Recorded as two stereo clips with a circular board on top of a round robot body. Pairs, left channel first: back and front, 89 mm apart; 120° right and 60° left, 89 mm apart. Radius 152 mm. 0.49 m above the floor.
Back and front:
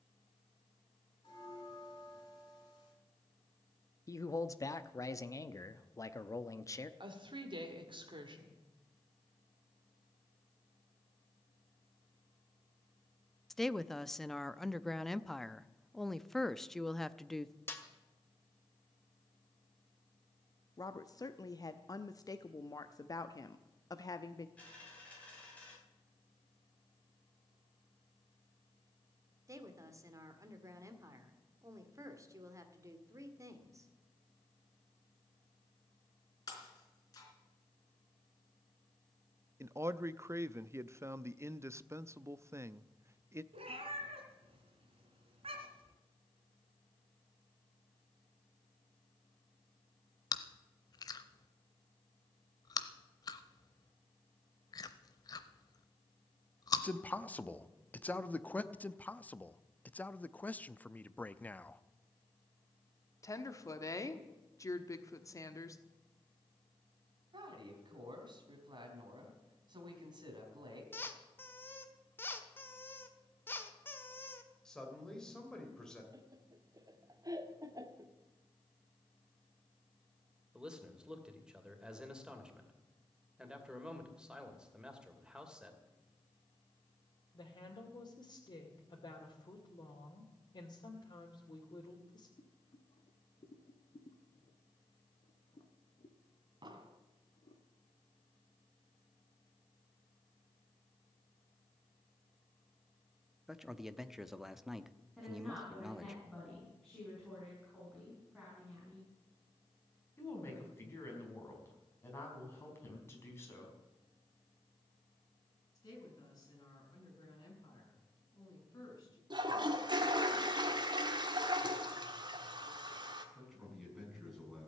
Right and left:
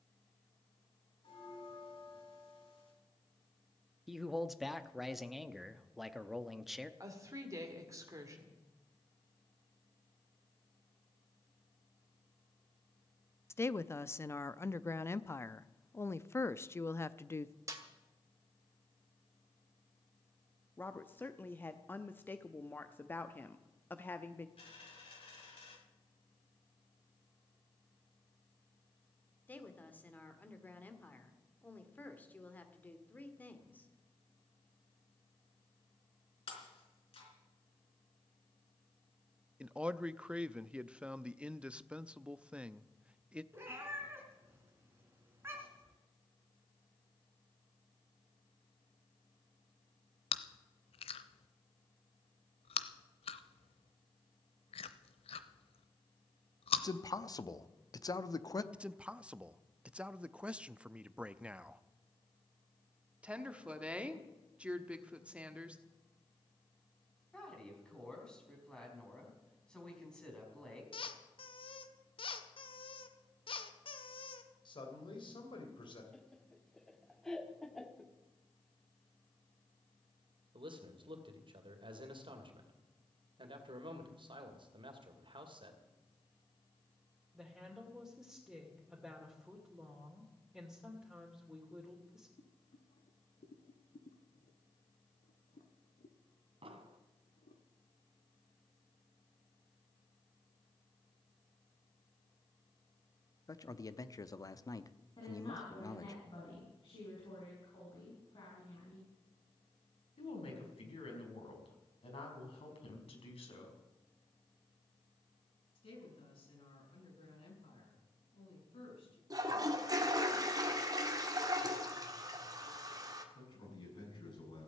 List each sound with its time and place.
1.2 s a bell: 140° right, 5.5 m
4.1 s a man speaking: 145° left, 0.9 m
7.0 s a woman speaking: 10° left, 2 m
13.5 s a woman speaking: 95° right, 0.7 m
17.7 s a snare drum: 115° left, 2.0 m
20.8 s a woman speaking: 175° right, 0.9 m
24.6 s a dropped coin: 105° right, 7 m
29.5 s a woman speaking: 50° right, 2 m
36.5 s breaking glass: 130° right, 4 m
39.6 s a man speaking: 10° right, 0.7 m
43.5 s a cat meowing: 5° right, 2.5 m
50.3 s chewing: 130° right, 0.6 m
56.8 s a man speaking: 115° right, 1.0 m
58.7 s a man speaking: 125° left, 0.7 m
63.2 s a woman speaking: 135° left, 1.3 m
67.3 s a woman speaking: 40° right, 4 m
70.9 s a squeak: 115° right, 1.6 m
74.7 s a man speaking: 100° right, 3 m
76.1 s laughter: 35° right, 1.8 m
80.5 s a man speaking: 80° left, 2.5 m
87.3 s a woman speaking: 140° left, 2.5 m
92.4 s boiling: 135° right, 1.2 m
96.6 s an explosion: 40° left, 1.5 m
103.5 s a man speaking: 85° right, 1.0 m
105.2 s a woman speaking: 95° right, 6 m
110.2 s a woman speaking: 120° right, 4.5 m
115.8 s a woman speaking: 130° right, 7 m
119.3 s a toilet flushing: 20° left, 1.9 m
123.3 s a man speaking: 90° right, 7.5 m